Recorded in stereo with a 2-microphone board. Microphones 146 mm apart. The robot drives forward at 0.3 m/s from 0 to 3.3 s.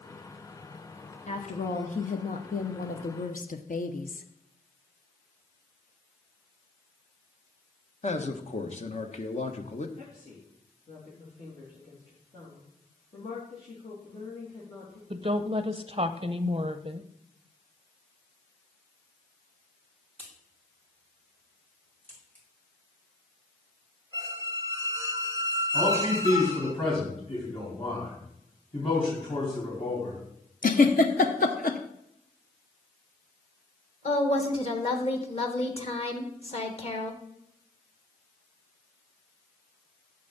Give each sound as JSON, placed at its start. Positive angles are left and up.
{"t": 1.3, "sound": "a woman speaking", "side_deg": 50, "distance_m": 0.9}
{"t": 8.0, "sound": "a man speaking", "side_deg": 50, "distance_m": 1.0}
{"t": 10.0, "sound": "a woman speaking", "side_deg": 35, "distance_m": 2.5}
{"t": 15.1, "sound": "a woman speaking", "side_deg": -40, "distance_m": 0.6}
{"t": 20.2, "sound": "a crack", "side_deg": 10, "distance_m": 3.5}
{"t": 24.1, "sound": "a squeak", "side_deg": -20, "distance_m": 0.9}
{"t": 25.7, "sound": "a man speaking", "side_deg": 40, "distance_m": 4.5}
{"t": 30.6, "sound": "a giggle", "side_deg": 70, "distance_m": 0.8}
{"t": 34.0, "sound": "a woman speaking", "side_deg": 45, "distance_m": 1.5}